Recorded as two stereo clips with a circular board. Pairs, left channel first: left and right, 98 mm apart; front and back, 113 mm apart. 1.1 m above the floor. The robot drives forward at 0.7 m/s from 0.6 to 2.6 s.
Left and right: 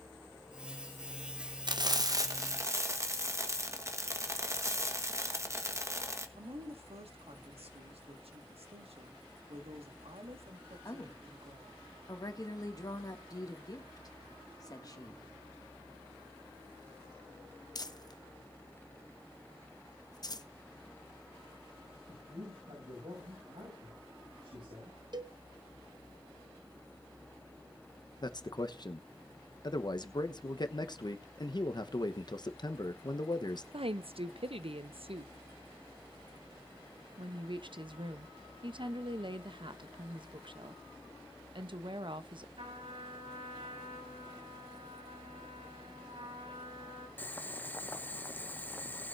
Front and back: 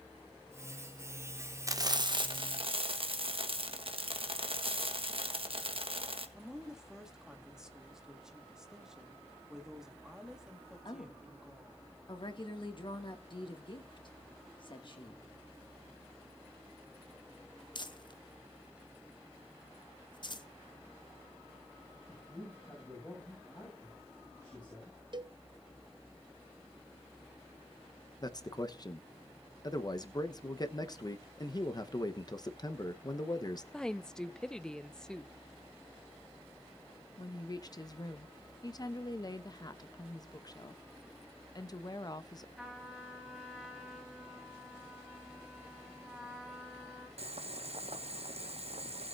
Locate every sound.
1.7 s frying: 125° right, 0.9 m; by 6.3 s 150° right, 1.3 m
6.4 s a woman speaking: 95° right, 1.7 m
10.8 s a woman speaking: 40° left, 1.9 m
17.8 s crumpling: 45° left, 0.7 m
22.1 s a man speaking: 75° right, 7.5 m
25.1 s a cowbell: 130° right, 0.6 m
28.2 s a man speaking: 50° left, 1.0 m
33.7 s a woman speaking: 85° right, 0.6 m
37.2 s a woman speaking: 55° right, 0.8 m
42.6 s a trumpet: 95° right, 3 m
47.2 s boiling: 160° left, 0.6 m